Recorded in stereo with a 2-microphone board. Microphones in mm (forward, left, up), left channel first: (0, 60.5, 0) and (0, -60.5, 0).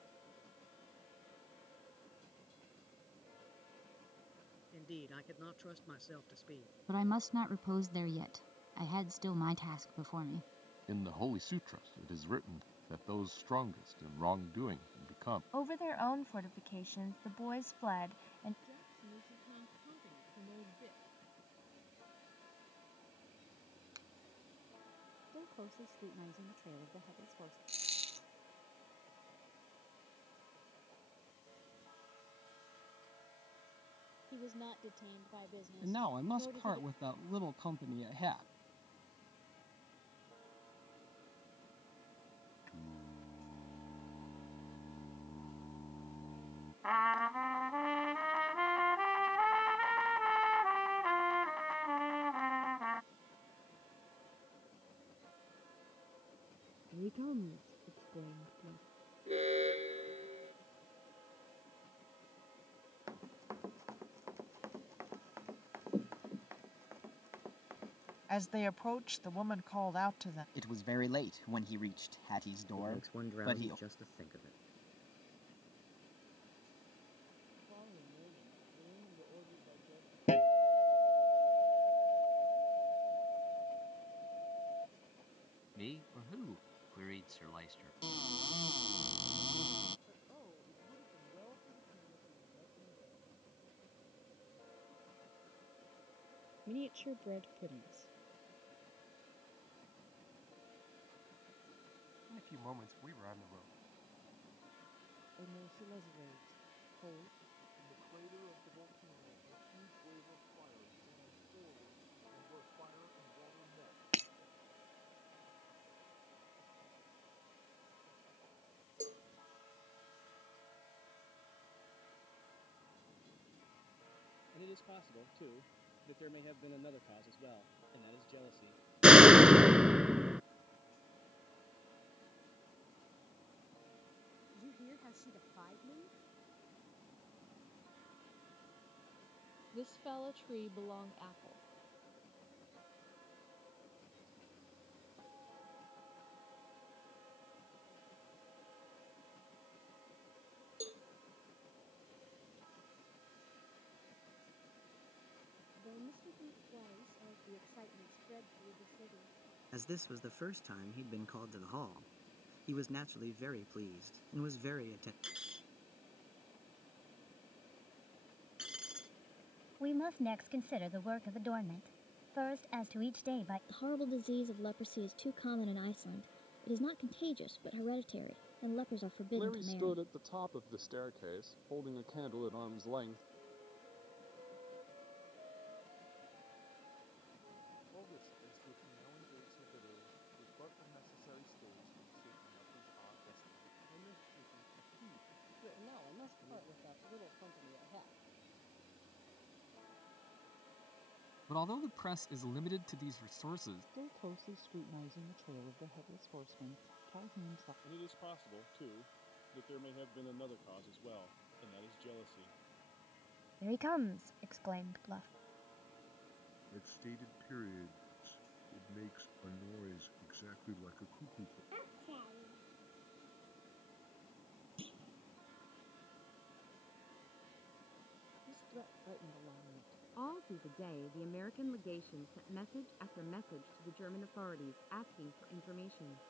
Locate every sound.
4.7 s a man speaking: centre (ahead or behind)
6.9 s a woman speaking: 35° right (ahead or behind)
10.9 s a man speaking: 40° right (ahead or behind)
15.5 s a woman speaking: 20° left (ahead or behind)
18.6 s a woman speaking: 65° right (ahead or behind)
23.9 s a finger snap: 30° right (ahead or behind)
25.3 s a woman speaking: 65° right (ahead or behind)
27.7 s a dropped coin: 60° right (ahead or behind)
34.3 s a woman speaking: 35° right (ahead or behind)
35.8 s a man speaking: 45° right (ahead or behind)
42.7 s singing: 25° left (ahead or behind)
46.8 s a trumpet: 10° right (ahead or behind)
56.9 s a woman speaking: 65° right (ahead or behind)
59.3 s an alarm: 60° right (ahead or behind)
63.1 s running footsteps: 25° right (ahead or behind); by 68.2 s 20° right (ahead or behind)
68.3 s a woman speaking: centre (ahead or behind)
70.5 s a man speaking: 35° left (ahead or behind)
72.8 s a man speaking: 25° left (ahead or behind)
77.6 s a woman speaking: 70° right (ahead or behind)
80.3 s a guitar: 70° left (ahead or behind)
85.8 s a man speaking: 5° left (ahead or behind)
88.0 s a cupboard door: 45° left (ahead or behind)
90.1 s a woman speaking: centre (ahead or behind)
96.7 s a woman speaking: 75° right (ahead or behind)
102.3 s a man speaking: 20° right (ahead or behind)
105.4 s a woman speaking: 30° right (ahead or behind)
107.8 s a woman speaking: 50° right (ahead or behind)
114.1 s breaking glass: 70° right (ahead or behind)
119.0 s a cowbell: 85° right
124.5 s a man speaking: 45° left (ahead or behind)
129.0 s a door slam: 10° right (ahead or behind)
134.5 s a woman speaking: 5° right (ahead or behind)
139.7 s a woman speaking: 5° right (ahead or behind)
145.2 s a guitar: 25° right (ahead or behind)
150.8 s a cowbell: 70° right (ahead or behind)
155.8 s a woman speaking: 45° right (ahead or behind)
157.5 s a woman speaking: 10° left (ahead or behind)
159.7 s a man speaking: 20° right (ahead or behind)
165.2 s cutlery clinking: 5° right (ahead or behind)
169.8 s a woman speaking: 10° right (ahead or behind)
173.7 s a woman speaking: 50° left (ahead or behind)
179.4 s a man speaking: 40° right (ahead or behind)
183.3 s a flute: 65° right (ahead or behind)
187.9 s a man speaking: 45° left (ahead or behind)
193.9 s a man speaking: 35° left (ahead or behind)
195.8 s a man speaking: 55° right (ahead or behind)
201.5 s a man speaking: 35° left (ahead or behind)
203.9 s a woman speaking: 80° right
207.8 s a man speaking: 50° left (ahead or behind)
213.6 s a woman speaking: 25° right (ahead or behind)
216.7 s a man speaking: 20° left (ahead or behind)
221.7 s a child speaking: 55° right (ahead or behind)
224.8 s a clunk: 45° right (ahead or behind)
228.5 s a woman speaking: 35° right (ahead or behind)
230.2 s a woman speaking: 15° left (ahead or behind)